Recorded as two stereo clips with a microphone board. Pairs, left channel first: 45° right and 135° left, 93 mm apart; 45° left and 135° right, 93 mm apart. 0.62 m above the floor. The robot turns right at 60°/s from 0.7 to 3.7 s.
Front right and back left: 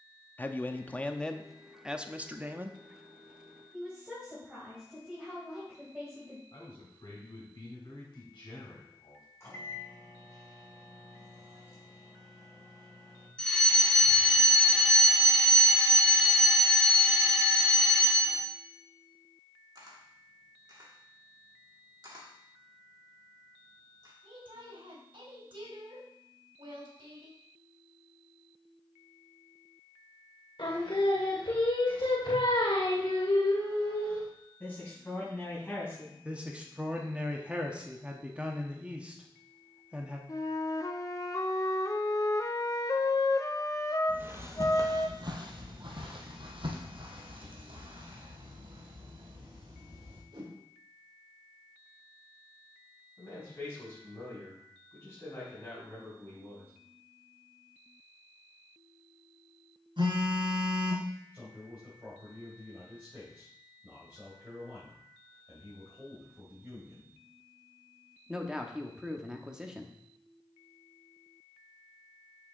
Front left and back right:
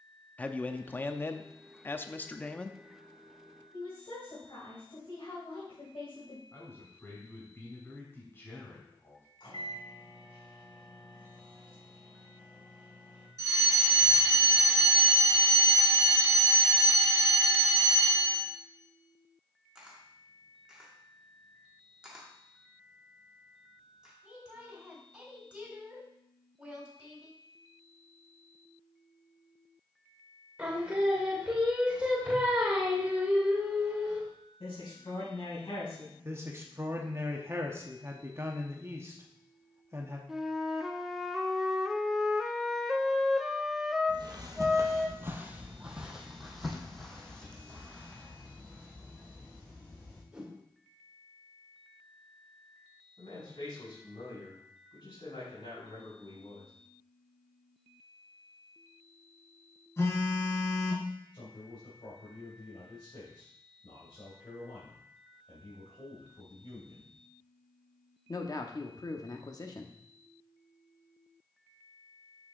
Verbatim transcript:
"Have you any plan, then?" asked Mister Damon. He was so surprised to see how like the face of the. I was afraid you had been a very degenerate, Paul. Ain't I to have any dinner? Well, Daddy. I'm gonna be surprising you. This extraordinary heresy. This extraordinary heresy had begun in the East and had. The man's face was familiar, but just then I could not remember who he was. Sumter was the property of the United States, not of South Carolina, and he would hold it for the Union. No doubt he will prove an acquisition.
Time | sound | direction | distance
0.4 | a man speaking | 5° right | 0.5 m
3.7 | a woman speaking | 55° left | 3 m
6.5 | a man speaking | 15° right | 3 m
9.4 | a microwave | 15° left | 4.5 m
13.4 | a fire alarm | 115° right | 1.9 m
19.8 | a camera shutter | 145° left | 1.8 m
24.2 | a woman speaking | 145° left | 3.5 m
30.6 | singing | 60° right | 2 m
34.6 | a man speaking | 25° left | 4 m
36.2 | a man speaking | 160° right | 0.9 m
40.3 | a flute | 50° right | 0.5 m
44.1 | footsteps | 160° right | 1.1 m
50.3 | a whoosh | 145° left | 2 m
53.2 | a man speaking | 20° left | 4.5 m
60.0 | a phone buzzing | 105° left | 3 m
61.3 | a man speaking | 70° left | 3 m
68.3 | a man speaking | 60° left | 0.9 m